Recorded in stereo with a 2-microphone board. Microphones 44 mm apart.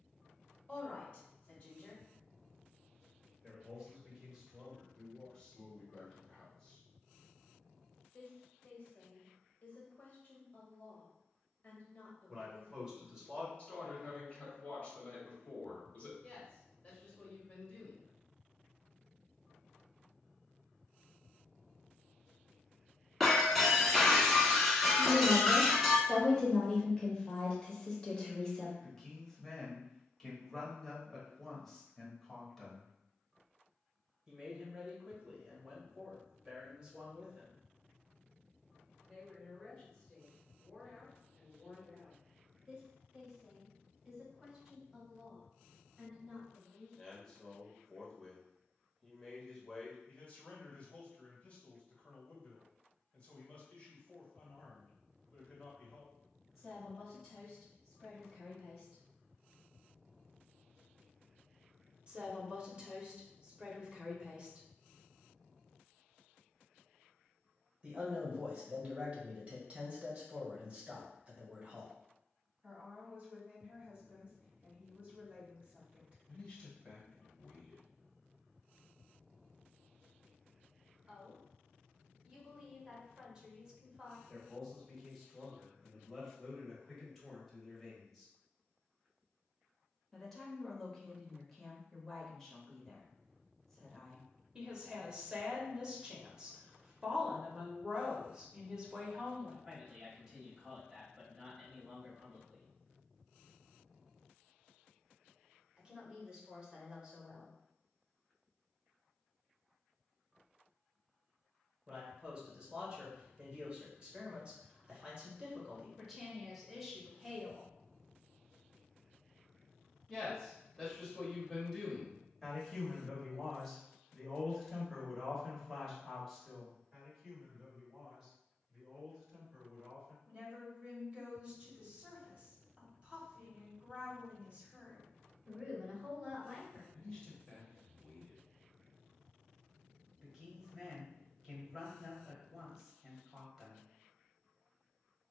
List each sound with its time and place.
0.7 s a woman speaking: 30° left (ahead or behind), 1.5 m
3.4 s a man speaking: 15° right (ahead or behind), 1.5 m
5.0 s a man speaking: 20° left (ahead or behind), 1.2 m
8.1 s a woman speaking: 40° left (ahead or behind), 1.2 m
12.3 s a man speaking: 20° right (ahead or behind), 1.2 m
13.6 s a man speaking: 30° left (ahead or behind), 1.3 m
16.2 s a man speaking: 30° left (ahead or behind), 1.3 m
23.2 s breaking glass: centre (ahead or behind), 0.9 m
25.0 s a woman speaking: 20° left (ahead or behind), 1.0 m
28.8 s a man speaking: 10° left (ahead or behind), 1.1 m
34.3 s a man speaking: 25° right (ahead or behind), 1.2 m
39.0 s a woman speaking: 15° left (ahead or behind), 1.4 m
42.7 s a woman speaking: 10° right (ahead or behind), 1.6 m
47.0 s a man speaking: 10° left (ahead or behind), 1.0 m
50.1 s a man speaking: 30° left (ahead or behind), 1.4 m
56.5 s a woman speaking: 10° right (ahead or behind), 1.6 m
62.1 s a woman speaking: 25° right (ahead or behind), 1.0 m
67.8 s a man speaking: 30° right (ahead or behind), 1.3 m
72.6 s a woman speaking: 30° right (ahead or behind), 1.6 m
76.3 s a man speaking: 25° left (ahead or behind), 1.5 m
81.1 s a woman speaking: 20° right (ahead or behind), 1.0 m
84.3 s a man speaking: 5° left (ahead or behind), 1.4 m
90.1 s a woman speaking: 5° left (ahead or behind), 0.8 m
94.5 s a woman speaking: 20° right (ahead or behind), 0.9 m
99.7 s a man speaking: 10° right (ahead or behind), 1.5 m
105.8 s a woman speaking: 20° right (ahead or behind), 1.1 m
111.9 s a man speaking: 25° right (ahead or behind), 1.2 m
116.0 s a woman speaking: 5° right (ahead or behind), 0.9 m
120.1 s a man speaking: 5° left (ahead or behind), 1.2 m
122.4 s a man speaking: 5° left (ahead or behind), 1.3 m
126.9 s a man speaking: 5° right (ahead or behind), 1.4 m
130.3 s a woman speaking: 25° right (ahead or behind), 1.8 m
135.5 s a woman speaking: 15° right (ahead or behind), 1.4 m
136.9 s a man speaking: 15° left (ahead or behind), 2.0 m
140.2 s a man speaking: 5° right (ahead or behind), 1.5 m